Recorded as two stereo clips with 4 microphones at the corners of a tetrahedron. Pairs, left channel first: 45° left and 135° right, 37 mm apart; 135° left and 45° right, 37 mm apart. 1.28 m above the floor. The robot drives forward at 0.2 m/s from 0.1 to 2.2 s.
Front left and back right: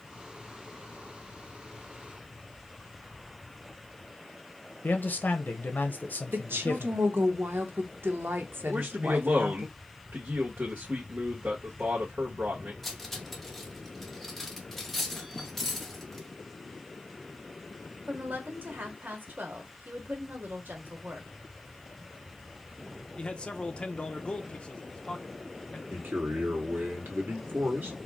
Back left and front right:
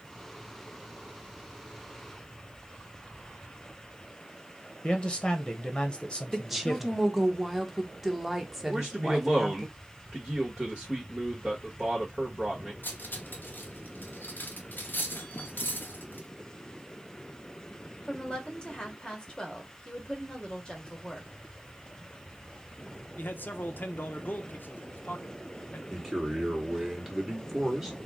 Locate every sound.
4.8 s a man speaking: 75° left, 1.0 m
6.3 s a woman speaking: 130° right, 1.0 m
8.7 s a man speaking: 115° right, 1.3 m
12.8 s cutlery clinking: 125° left, 0.9 m
18.1 s a woman speaking: 160° right, 1.3 m
23.2 s a man speaking: 105° left, 0.7 m
25.9 s a man speaking: 130° right, 1.6 m